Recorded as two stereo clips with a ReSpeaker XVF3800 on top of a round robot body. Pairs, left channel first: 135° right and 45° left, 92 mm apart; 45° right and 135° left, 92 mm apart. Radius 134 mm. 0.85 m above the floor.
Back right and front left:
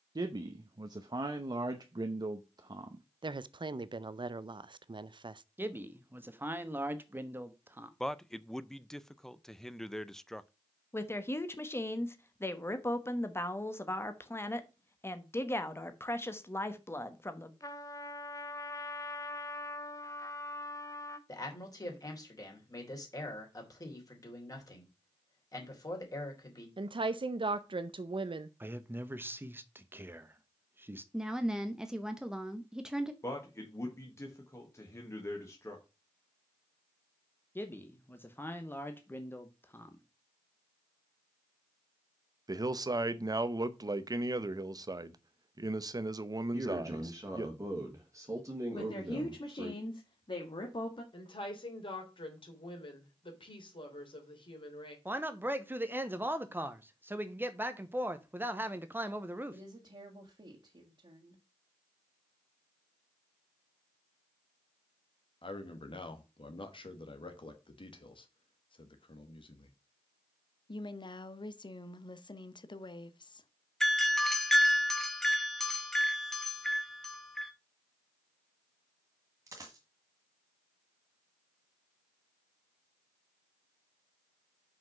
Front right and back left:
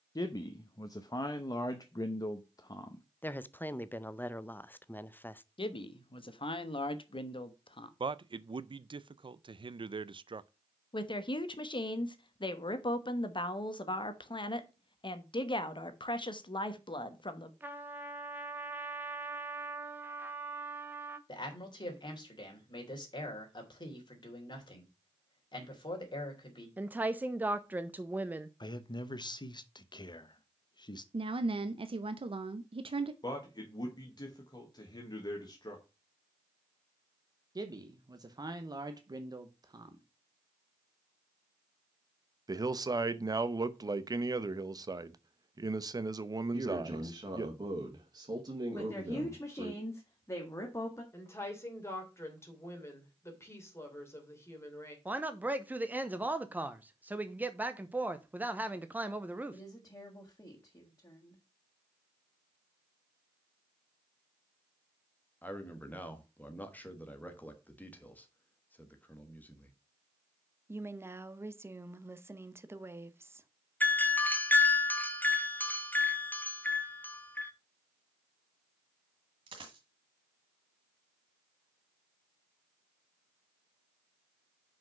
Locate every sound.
0.1 s a man speaking: 5° left, 0.8 m
3.2 s a woman speaking: 25° left, 0.6 m
5.6 s a man speaking: 20° right, 1.1 m
8.0 s a man speaking: 140° left, 0.6 m
10.9 s a woman speaking: 75° right, 1.3 m
17.6 s a trumpet: 165° right, 1.2 m
21.3 s a man speaking: 85° right, 3 m
26.8 s a woman speaking: 65° left, 0.6 m
28.6 s a man speaking: 20° right, 1.1 m
31.1 s a woman speaking: 130° left, 0.8 m
33.2 s a man speaking: 80° right, 1.9 m
37.5 s a man speaking: 165° left, 1.1 m
42.5 s a man speaking: 90° left, 0.8 m
46.5 s a man speaking: 95° left, 1.6 m
48.7 s a woman speaking: 105° right, 1.7 m
51.1 s a woman speaking: 110° right, 3 m
55.0 s a man speaking: 85° left, 1.0 m
59.5 s a woman speaking: 15° left, 2 m
65.4 s a man speaking: 115° right, 1.5 m
70.7 s a woman speaking: 165° right, 0.9 m
73.8 s a doorbell: 60° right, 1.5 m
79.5 s a dropped coin: 100° left, 1.7 m